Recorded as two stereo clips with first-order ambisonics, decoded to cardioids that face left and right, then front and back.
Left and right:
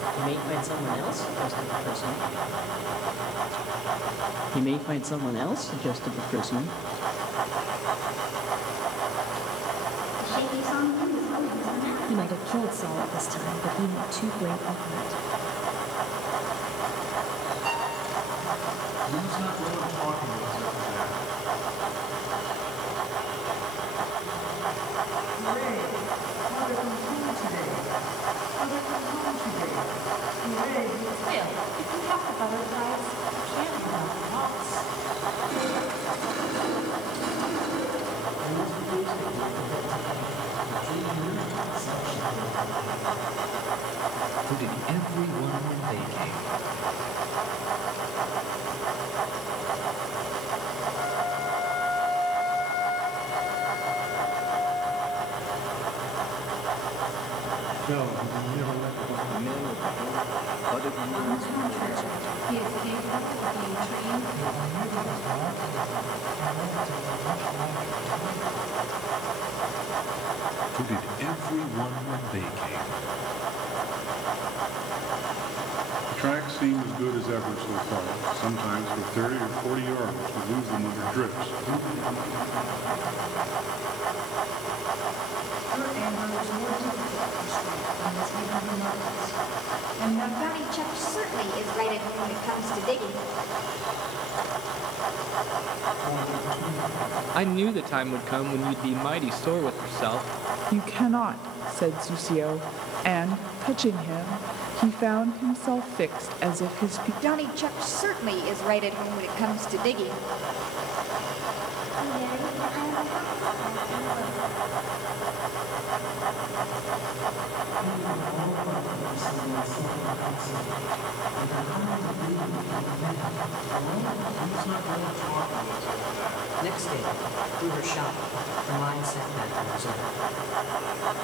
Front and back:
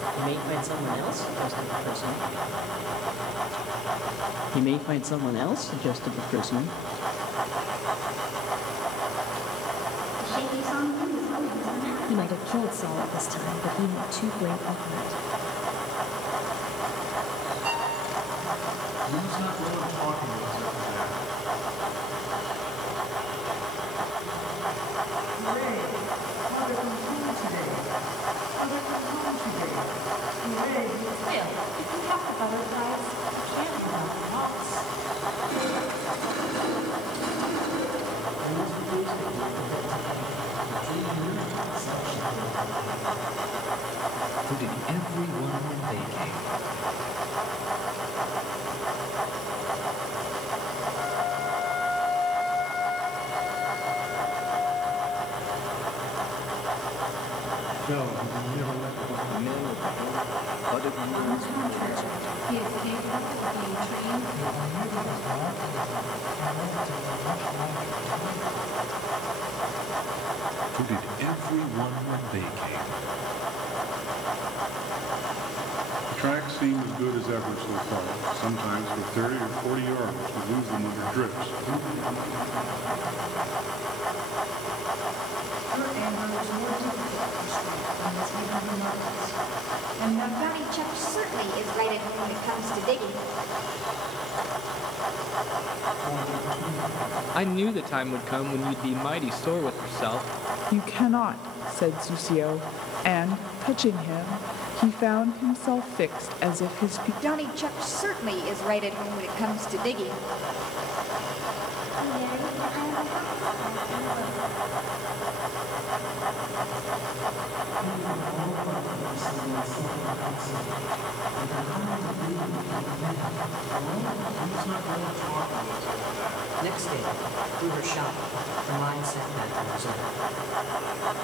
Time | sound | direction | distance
0.1 | a woman speaking | 160° left | 2.5 m
4.5 | a woman speaking | 10° left | 0.6 m
10.2 | a woman speaking | 120° left | 8.5 m
12.1 | a woman speaking | 35° right | 1.1 m
17.6 | a violin | 165° right | 4.5 m
19.1 | a man speaking | 165° right | 5.5 m
25.4 | a woman speaking | 170° right | 6 m
31.1 | a woman speaking | 135° right | 3.5 m
35.2 | crushing | 150° right | 7.5 m
38.2 | a man speaking | 165° left | 10 m
44.5 | a man speaking | 95° right | 2.5 m
51.0 | a flute | 65° left | 2 m
57.7 | a man speaking | 105° right | 2.5 m
59.3 | a man speaking | 15° left | 0.9 m
61.1 | a woman speaking | 150° left | 6 m
64.3 | a woman speaking | 55° right | 3 m
70.7 | a man speaking | 175° left | 1.0 m
76.1 | a man speaking | 145° right | 1.4 m
81.6 | a man speaking | 150° left | 9 m
85.7 | a woman speaking | 165° right | 4.5 m
90.4 | a woman speaking | 165° left | 3 m
96.0 | a woman speaking | 105° left | 4.5 m
97.3 | a man speaking | 75° right | 0.5 m
100.7 | a woman speaking | 35° right | 0.6 m
107.2 | a woman speaking | 100° right | 1.2 m
112.0 | a woman speaking | 145° right | 4.5 m
117.8 | a woman speaking | 110° left | 4.5 m
124.3 | a man speaking | 130° left | 6 m
126.6 | a man speaking | 150° left | 3.5 m